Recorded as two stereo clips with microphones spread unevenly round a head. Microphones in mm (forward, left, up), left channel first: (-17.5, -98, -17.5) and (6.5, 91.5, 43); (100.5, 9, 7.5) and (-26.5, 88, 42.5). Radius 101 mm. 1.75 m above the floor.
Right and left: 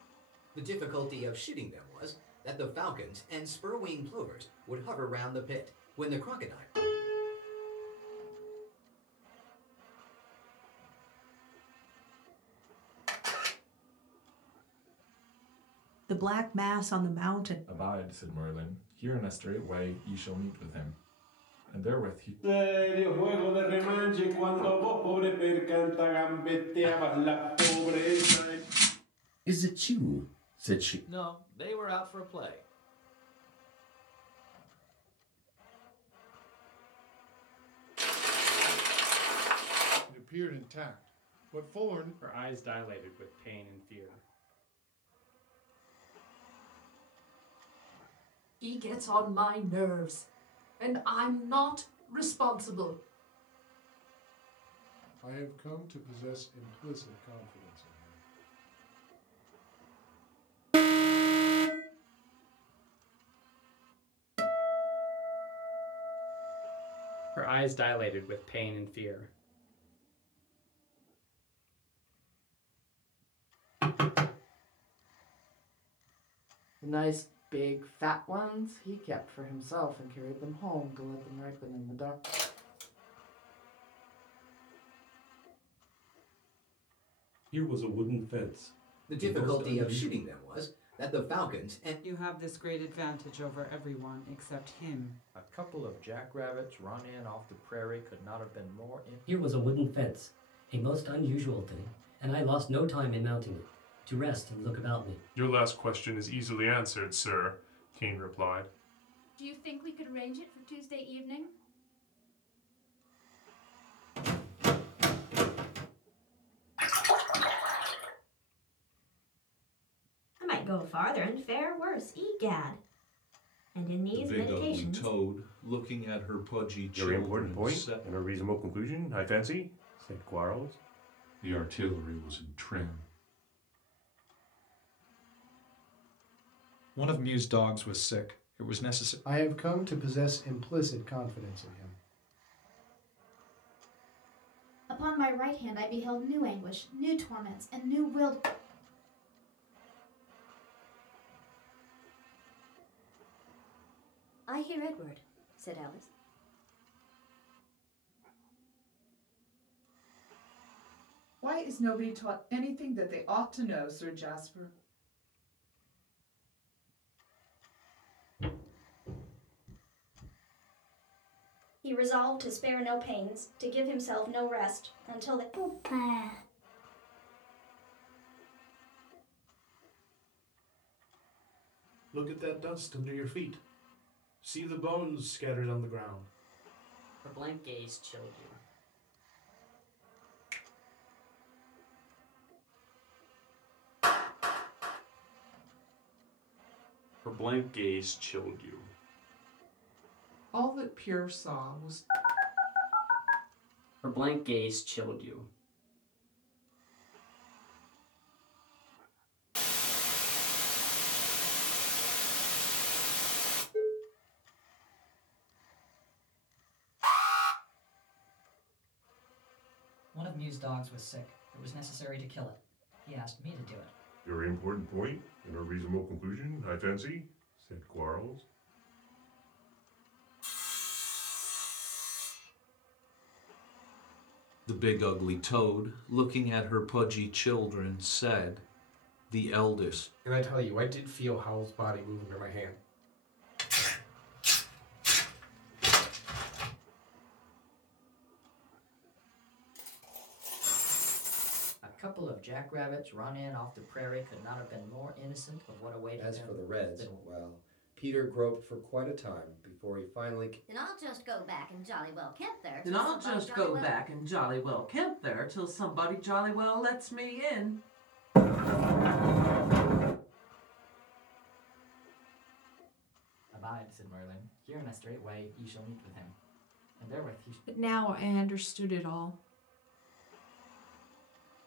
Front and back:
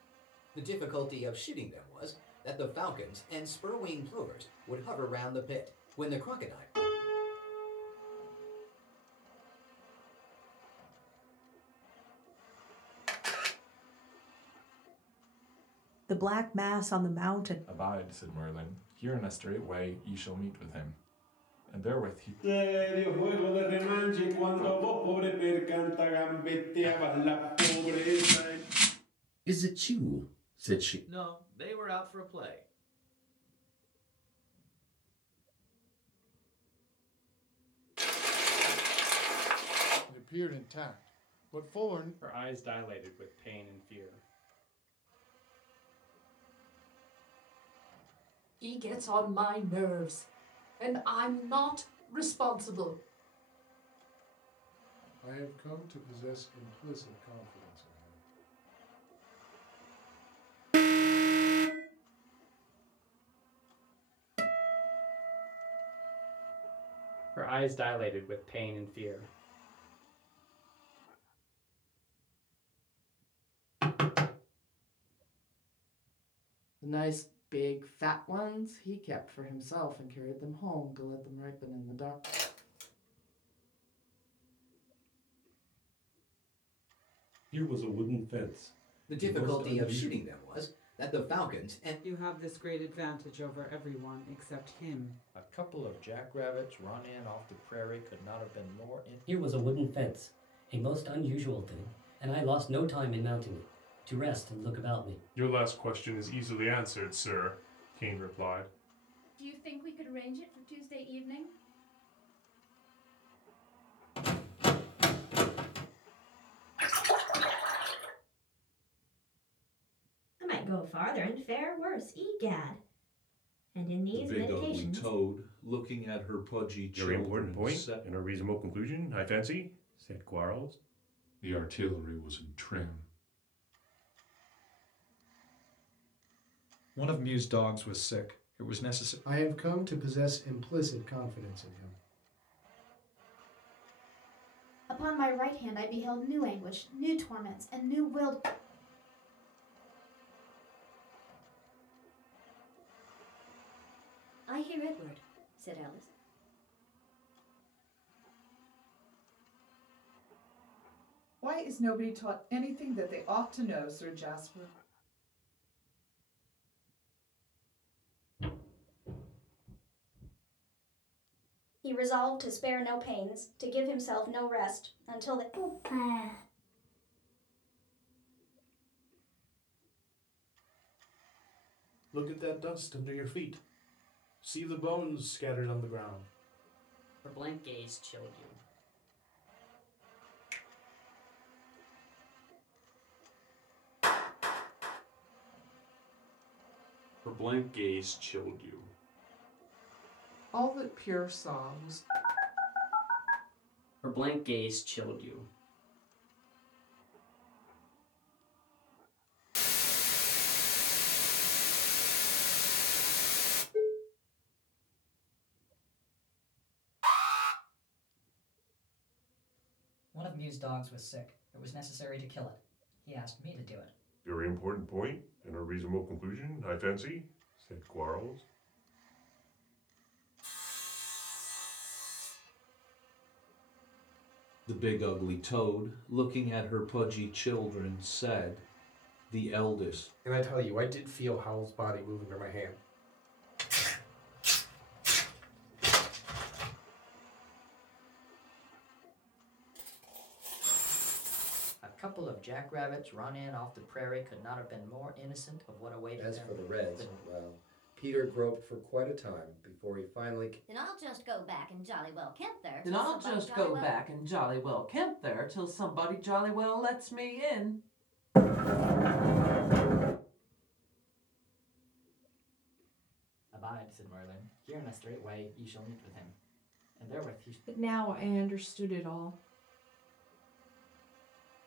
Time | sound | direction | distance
0.6 | a man speaking | 25° left | 1.3 m
6.8 | a piano | 65° left | 2 m
13.1 | a camera shutter | 85° left | 0.8 m
16.1 | a woman speaking | 75° left | 0.7 m
17.7 | a man speaking | 60° left | 1.3 m
22.4 | laughter | straight ahead | 0.8 m
27.6 | a bird | 90° left | 0.8 m
29.5 | a man speaking | 160° left | 1.0 m
31.1 | a man speaking | 170° right | 0.5 m
38.0 | crumpling | 80° left | 1.4 m
40.1 | a man speaking | 30° left | 0.5 m
42.2 | a man speaking | 110° left | 1.2 m
48.6 | a woman speaking | 90° left | 1.4 m
55.2 | a man speaking | 35° right | 1.0 m
60.7 | an alarm | 155° left | 0.6 m
64.4 | a guitar | 110° left | 0.6 m
67.4 | a man speaking | 135° right | 0.5 m
73.8 | knocking | 100° left | 0.7 m
76.8 | a woman speaking | 10° right | 0.9 m
82.2 | crumpling | 20° right | 1.3 m
87.5 | a man speaking | 125° left | 1.2 m
89.1 | a man speaking | 5° left | 0.9 m
92.0 | a woman speaking | 80° right | 0.8 m
95.3 | a man speaking | 15° left | 0.7 m
99.3 | a man speaking | 100° left | 1.3 m
105.4 | a man speaking | 90° right | 0.8 m
109.4 | a woman speaking | 85° right | 0.9 m
114.2 | a rattle | 25° left | 0.7 m
116.8 | a splash | 60° right | 1.7 m
120.4 | a woman speaking | 80° right | 1.2 m
124.1 | a man speaking | 60° right | 1.0 m
127.0 | a man speaking | 150° left | 0.6 m
131.4 | a man speaking | straight ahead | 1.1 m
137.0 | a man speaking | 60° right | 0.5 m
139.2 | a man speaking | 175° left | 0.8 m
144.9 | a woman speaking | 45° left | 1.1 m
148.4 | chopping | 100° right | 0.9 m
154.5 | a woman speaking | 175° left | 0.6 m
161.4 | a woman speaking | 110° left | 1.1 m
168.4 | footsteps | straight ahead | 1.8 m
171.8 | a woman speaking | 35° left | 1.3 m
175.5 | a child speaking | 55° left | 0.5 m
182.1 | a man speaking | 25° left | 1.2 m
187.2 | a man speaking | 20° left | 1.3 m
190.5 | a finger snap | 10° left | 1.4 m
194.0 | a clap | 15° left | 1.4 m
197.2 | a man speaking | 165° left | 0.9 m
200.5 | a woman speaking | 40° left | 1.1 m
202.1 | a phone buzzing | 100° right | 0.5 m
204.0 | a man speaking | straight ahead | 1.2 m
209.6 | a hiss | 10° right | 0.5 m
213.7 | dishes clattering | 90° left | 1.7 m
217.0 | an alarm | 175° left | 1.1 m
220.1 | a man speaking | 40° left | 1.4 m
224.2 | a man speaking | 55° left | 1.2 m
230.4 | sawing | 105° right | 0.7 m
234.7 | a man speaking | 95° right | 0.5 m
240.2 | a man speaking | 80° left | 1.3 m
243.6 | tearing paper | 140° left | 1.3 m
249.8 | a dropped coin | 165° left | 1.1 m
251.8 | a man speaking | 60° left | 1.2 m
256.2 | a man speaking | 130° left | 1.0 m
260.7 | a woman speaking | 115° left | 0.8 m
262.8 | a woman speaking | 80° left | 1.6 m
268.4 | a sliding door | 50° left | 1.5 m
273.5 | a man speaking | 75° left | 1.2 m
277.7 | a woman speaking | 125° right | 0.5 m